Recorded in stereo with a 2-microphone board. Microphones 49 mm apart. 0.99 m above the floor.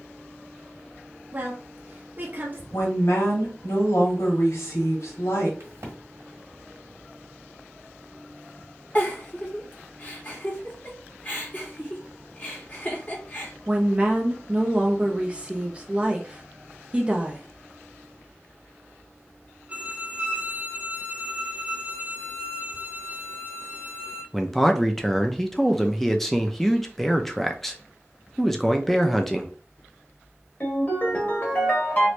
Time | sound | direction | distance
1.3 | a woman speaking | 35° right (ahead or behind) | 0.7 m
2.7 | a woman speaking | 65° left (ahead or behind) | 1.8 m
5.6 | a crack | 65° right (ahead or behind) | 1.4 m
8.9 | a giggle | 30° left (ahead or behind) | 1.8 m
13.7 | a woman speaking | 25° right (ahead or behind) | 0.7 m
19.7 | a violin | 30° right (ahead or behind) | 0.8 m
24.3 | a man speaking | 5° left (ahead or behind) | 0.5 m
30.6 | a ringtone | 35° left (ahead or behind) | 1.4 m